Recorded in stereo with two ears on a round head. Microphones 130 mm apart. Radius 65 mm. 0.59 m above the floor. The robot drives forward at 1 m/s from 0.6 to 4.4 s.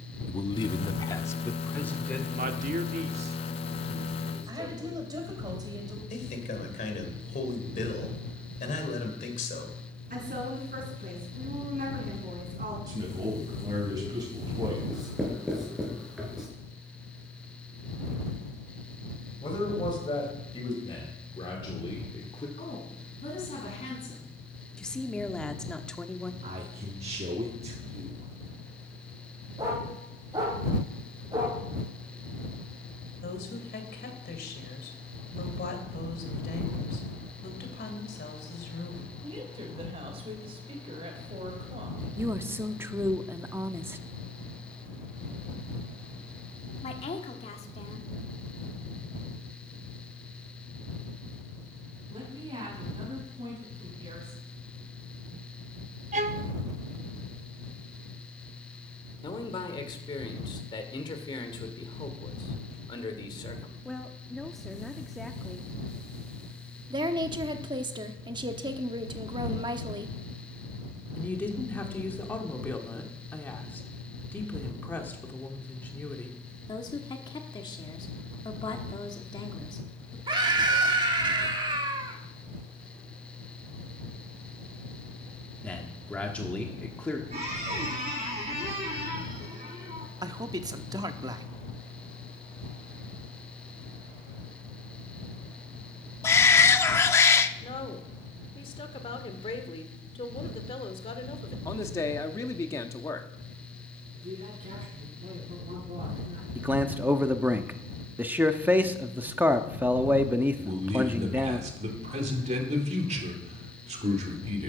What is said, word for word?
We'll live in the past, the present, and my dear niece. I have a little difficulty in... They think I'm a kind of holy bill, and I let them think so. And so, in the first place, we will remember him, boys, all... Sniffle, declare this pistol twice. Whether it was that he was then, gradually, it quickly... Oh, let us have a handsome. You see, mere lad's not twenty-one. I can show it to you. Those who had kept their shares were what those of Danvers looked upon themselves as ruined. We entered the house with the speaker at four o'clock. You are so true and honest. My ankle gasped down. Let me add another point of comparison. Knowing by experience that interference would be hopeless under these circumstances. Well, no, sir, not exactly. There nature had placed her, and she had taken root and grown mightily. And you didn't have to use the automobile then? I asked, deeply impressed with the woman's ingenuity. Those who had kept their shares were but those of Danglers. Then, gradually, it cleared. I hope it's a dark black. No, he stuck about him bravely till one of the fellows got enough of it. On this day, I really began to work. He glanced over the brink. The sheer face of the scarp fell away beneath him, plunging down. The past, the present, and the future, Scrooge repeated.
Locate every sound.
0.3 s a man speaking: 30° left (ahead or behind), 0.6 m; by 2.2 s 10° left (ahead or behind), 1.8 m
2.4 s a man speaking: 55° right (ahead or behind), 1.1 m; by 5.0 s 25° right (ahead or behind), 2 m
4.5 s a woman speaking: 30° right (ahead or behind), 3.5 m
6.1 s a man speaking: 55° left (ahead or behind), 2.5 m
10.1 s a woman speaking: 55° right (ahead or behind), 6.5 m
12.9 s a man speaking: 30° right (ahead or behind), 4.5 m
14.9 s writing: centre (ahead or behind), 4.5 m
19.4 s a man speaking: 30° left (ahead or behind), 3.5 m
20.8 s a man speaking: 35° left (ahead or behind), 1.9 m
22.6 s a woman speaking: 45° left (ahead or behind), 6 m
24.8 s a woman speaking: 5° left (ahead or behind), 1.1 m
26.4 s a man speaking: 45° right (ahead or behind), 1.3 m
29.6 s a dog barking: 25° right (ahead or behind), 5 m
33.2 s a woman speaking: 70° left (ahead or behind), 3 m
39.2 s a woman speaking: 40° right (ahead or behind), 3 m
42.2 s a woman speaking: 15° right (ahead or behind), 0.7 m
46.8 s a woman speaking: 45° left (ahead or behind), 1.7 m
52.1 s a woman speaking: 35° right (ahead or behind), 4.5 m
56.1 s a violin: 50° right (ahead or behind), 0.6 m
59.2 s a man speaking: 30° left (ahead or behind), 1.8 m
63.9 s a woman speaking: centre (ahead or behind), 0.7 m
66.9 s a woman speaking: 30° right (ahead or behind), 1.0 m
71.2 s a woman speaking: 15° left (ahead or behind), 1.3 m
76.7 s a woman speaking: 30° left (ahead or behind), 1.1 m
80.3 s a scream: 30° right (ahead or behind), 1.2 m
85.6 s a man speaking: 10° left (ahead or behind), 1.2 m
87.3 s a squeak: 45° right (ahead or behind), 5 m
90.2 s a man speaking: 25° right (ahead or behind), 0.9 m
96.2 s a shout: 20° left (ahead or behind), 0.9 m
97.6 s a woman speaking: 35° left (ahead or behind), 1.5 m
101.7 s a man speaking: 20° left (ahead or behind), 0.9 m
104.2 s a man speaking: 45° right (ahead or behind), 6.5 m
106.5 s a man speaking: 10° right (ahead or behind), 0.7 m
110.6 s a man speaking: 50° right (ahead or behind), 2 m